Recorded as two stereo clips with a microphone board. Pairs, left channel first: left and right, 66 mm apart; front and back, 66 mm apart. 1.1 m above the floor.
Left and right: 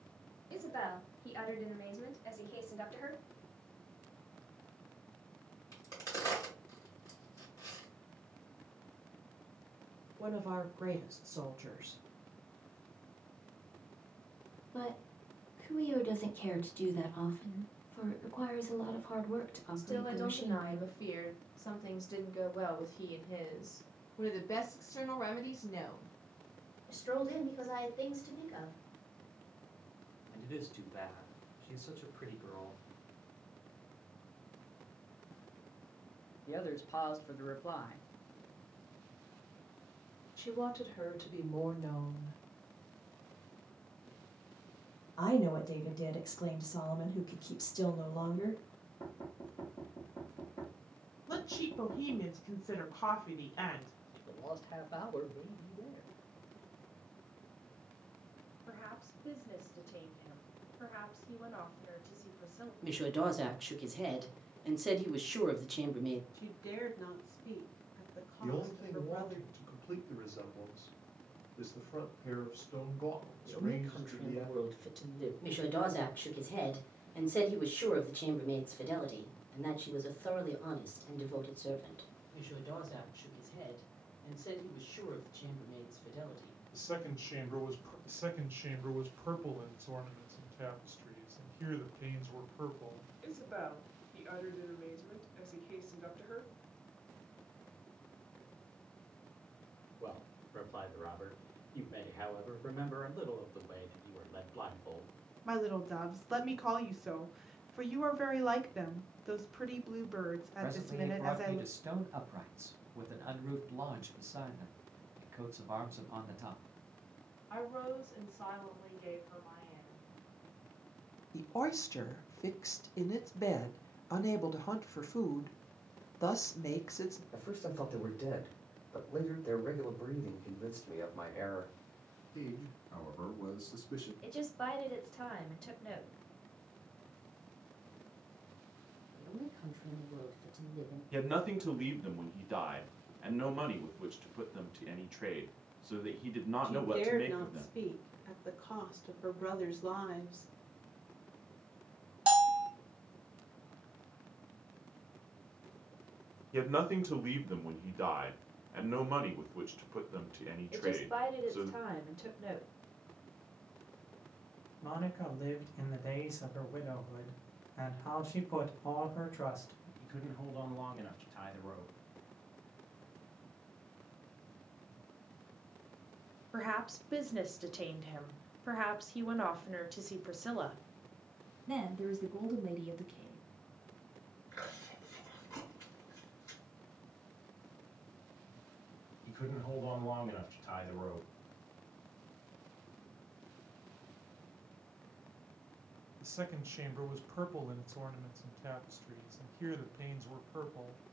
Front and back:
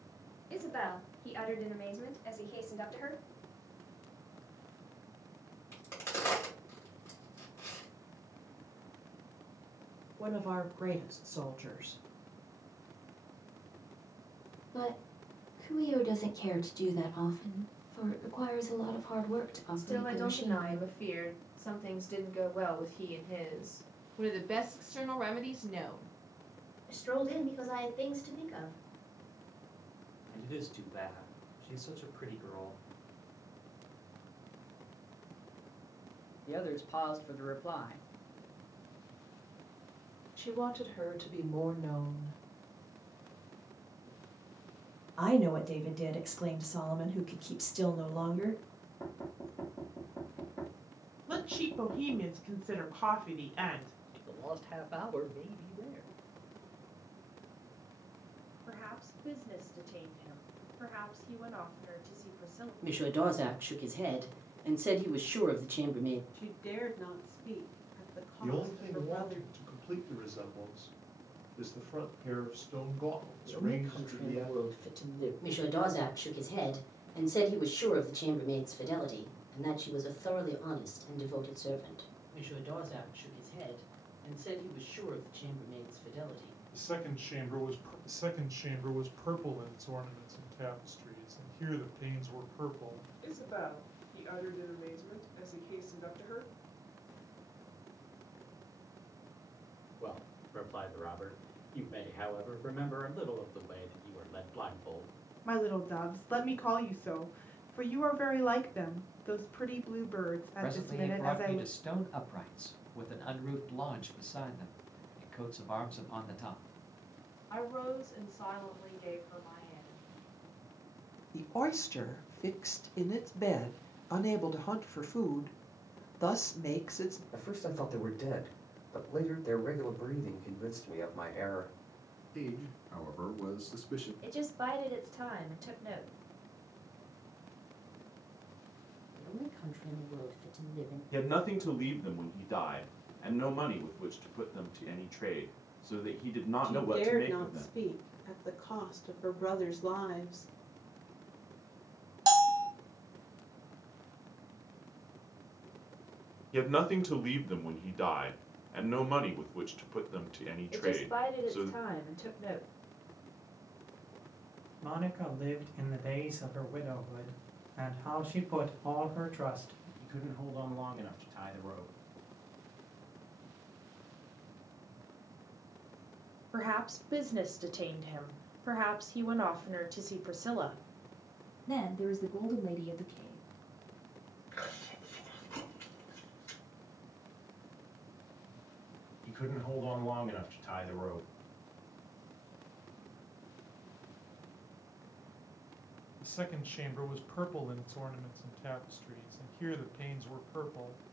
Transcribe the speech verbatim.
"Isabel," he uttered in amazement as he hastened up to her. "One of our greatest soldiers." But Kuio doesn't care to do that often, for it requires a lot of hard work to operate Still, I don't machine. deny but feared some things didn't go well with he and his. One of the best external remedies known. I strolled in because I had things to think of. And it is too bad. She's such a pretty girl. The others paused for the reply. She wanted her to be more known. "I know what David did," exclaimed Solomon, who could keep still no longer. "Let cheap bohemians consider coffee the end." The lost half hour may be there. Perhaps business detained him. Perhaps he went oftener to see Priscilla. Monsieur Darzac shook his head and said he was sure of the chambermaid. She dared not speak at the cost The only thing of her wanting brother. to complete the resemblance is the front pair of stone gauntlets. The only country in the world fit to live. Monsieur Darzac shook his head and said he was sure of the chambermaid's fidelity and that she was a thoroughly honest and devoted servant. Monsieur Darzac shook his head and said he was sure of the chambermaid's fidelity. The second chamber was pur- the second chamber was purple in its ornaments and tapestries, and here the panes were purple. "Isabel," he uttered in amazement as he hastened up to her. "Well," replied the robber, "you may, however, remember a little of the way that you were led blindfold." "My little doves, let me call you so, for you are very like them, those pretty blue birds at Presently this minute as I look." to stone uprights, with an unroofed lodge beside them, and coats of arms upon the top. I rose and silently gave her my hand. The oyster, fixed in its bed, unable to hunt for food, thus makes its... At first I thought they were dead, but later their regular breathing convinced me of my error. Age, however, was suspicious. It just bided its time and took note. The only country in the world fit to live in. He had nothing to leave them when he died, and no money with which to put them to any trade, so that he did not she know what to make of them. She dared not speak at the cost of her brother's lives. He had nothing to leave them when he died, and no money with which to put them to any trade. It just bided its so time and took note. Monica lived in the days of her widowhood, and how she put all her trust. He couldn't hold on long enough to tie the rope. Perhaps business detained him. Perhaps he went oftener to see Priscilla. Then there is the golden lady of the cave. He couldn't hold on long enough to tie the rope. The second chamber was purple in its ornaments and tapestries, and here the panes were purple.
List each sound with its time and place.
0.5 s a woman speaking: 80° left, 2 m; by 3.2 s 20° left, 1.2 m
5.7 s a crack: 55° left, 1.9 m
10.2 s a woman speaking: 130° right, 0.8 m
14.7 s a woman speaking: 25° left, 1.0 m
19.8 s a woman speaking: 60° left, 1.3 m
24.2 s a woman speaking: 105° left, 0.5 m
26.9 s a woman speaking: 70° left, 2 m
30.3 s a man speaking: 35° left, 1.3 m
36.5 s a man speaking: 45° left, 0.6 m
40.4 s a woman speaking: 60° left, 1.9 m
45.2 s a woman speaking: 90° left, 1.0 m
49.0 s knocking: 60° left, 1.7 m
51.3 s a woman speaking: 110° left, 0.6 m
54.3 s a man speaking: 105° left, 0.8 m
58.7 s a woman speaking: 140° left, 1.5 m
62.8 s a woman speaking: straight behind, 0.7 m
66.3 s a woman speaking: 60° left, 1.2 m
68.4 s a man speaking: 140° left, 1.4 m
73.5 s a woman speaking: straight ahead, 1.7 m
75.4 s a woman speaking: 25° left, 1.5 m
82.3 s a woman speaking: 115° left, 1.6 m
86.7 s a man speaking: 65° left, 1.8 m
88.0 s a man speaking: 145° right, 0.8 m
93.2 s a woman speaking: 10° left, 1.4 m
100.0 s a man speaking: 60° left, 1.9 m
105.5 s a woman speaking: 10° right, 0.7 m
110.6 s a man speaking: 65° right, 0.8 m
117.5 s a woman speaking: 35° left, 1.8 m
121.3 s a woman speaking: 45° left, 0.5 m
127.3 s a man speaking: 30° left, 1.6 m
132.3 s a man speaking: 80° left, 2 m
134.2 s a woman speaking: 165° left, 1.1 m
139.2 s a woman speaking: 110° right, 0.8 m
141.1 s a man speaking: 10° right, 1.0 m
146.6 s a woman speaking: 20° left, 1.3 m
152.3 s a bell: 160° right, 0.8 m
156.5 s a man speaking: 95° right, 0.6 m
160.7 s a woman speaking: 15° right, 0.6 m
164.8 s a man speaking: 125° left, 1.0 m
170.0 s a man speaking: 170° left, 1.0 m
176.5 s a woman speaking: straight behind, 0.6 m
181.7 s a woman speaking: 5° right, 1.3 m
184.5 s chewing: 55° left, 2 m
189.2 s a man speaking: 65° left, 2 m
196.2 s a man speaking: 60° right, 0.7 m